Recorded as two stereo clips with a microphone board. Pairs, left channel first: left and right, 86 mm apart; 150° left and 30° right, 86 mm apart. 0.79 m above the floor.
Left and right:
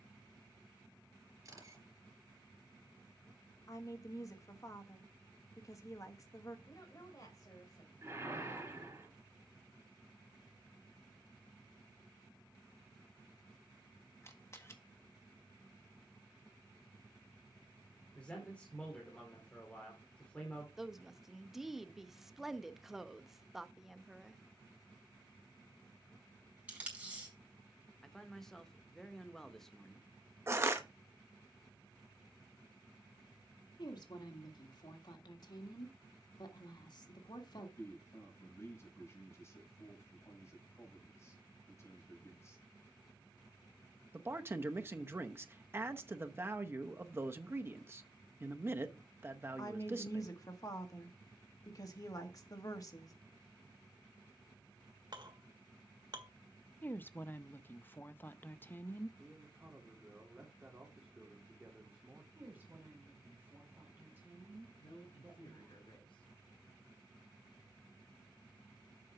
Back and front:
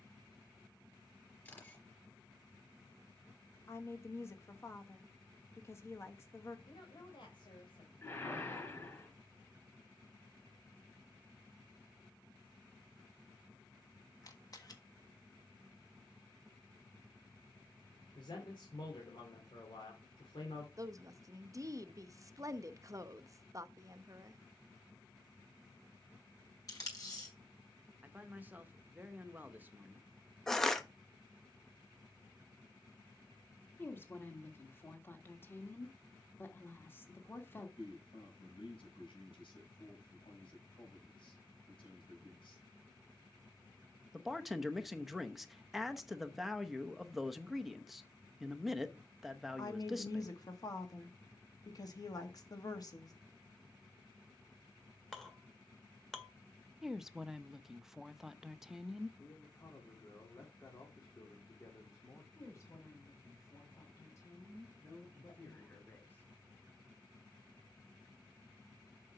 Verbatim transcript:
I made the music for Father, because he likes the ver- We don't know that, sir. Resentment smoldered among them for a while, to flame out. Those must indeed be splendid clothes, thought the Emperor. I find myself very unwell this morning. Here's what I'm looking for, thought D'Artagnan. But alas, the poor fellow. The Marines are presumed to set forth from Isaac Providence, returns the guest. The bartender mixing drinks adds to the value of those ingredients. In a minute, that value I is dissipated. I made the music for Father, because he likes the verses. Here's what I'm looking for, thought D'Artagnan. He and the Tolliver girl left that office building together this morning. Here's what I'm looking for, thought D'Artagnan. No inferior race.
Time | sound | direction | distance
1.4 | a camera shutter | 140° right | 4 m
3.7 | a woman speaking | 110° left | 1.2 m
6.7 | a woman speaking | 135° left | 4.5 m
8.0 | a whoosh | 150° right | 5 m
14.2 | a camera shutter | 130° left | 1.4 m
18.1 | a man speaking | 165° left | 2.5 m
20.8 | a woman speaking | 5° right | 0.7 m
26.7 | tape being pulled | 165° right | 4.5 m
28.0 | a man speaking | 10° left | 1.0 m
30.5 | crushing | 125° right | 1.1 m
33.8 | a woman speaking | 90° left | 1.7 m
37.8 | a man speaking | 145° left | 4.5 m
44.1 | a man speaking | 115° right | 0.8 m
49.6 | a woman speaking | 120° left | 1.6 m
55.1 | a clink | 125° right | 1.7 m
56.8 | a woman speaking | 50° left | 0.6 m
59.2 | a man speaking | 155° right | 1.9 m
62.4 | a woman speaking | 155° right | 3.5 m
64.8 | a man speaking | 85° left | 3.5 m